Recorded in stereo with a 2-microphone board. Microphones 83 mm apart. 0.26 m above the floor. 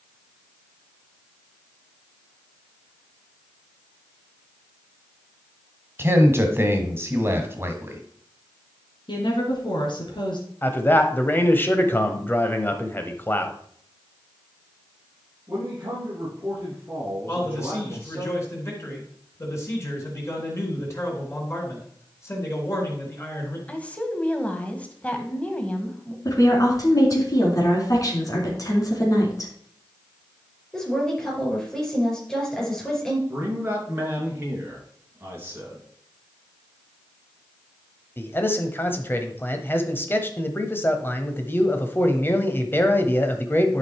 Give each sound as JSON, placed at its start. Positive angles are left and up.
{"t": 6.0, "sound": "a man speaking", "side_deg": -30, "distance_m": 1.7}
{"t": 9.1, "sound": "a woman speaking", "side_deg": 70, "distance_m": 3.0}
{"t": 10.6, "sound": "a man speaking", "side_deg": 25, "distance_m": 1.1}
{"t": 15.5, "sound": "a man speaking", "side_deg": -25, "distance_m": 6.0}
{"t": 17.3, "sound": "a man speaking", "side_deg": 35, "distance_m": 3.0}
{"t": 23.7, "sound": "a woman speaking", "side_deg": 15, "distance_m": 1.5}
{"t": 26.2, "sound": "a woman speaking", "side_deg": 45, "distance_m": 3.5}
{"t": 30.7, "sound": "a woman speaking", "side_deg": 5, "distance_m": 4.5}
{"t": 33.3, "sound": "a man speaking", "side_deg": -25, "distance_m": 3.5}
{"t": 38.2, "sound": "a man speaking", "side_deg": 25, "distance_m": 1.2}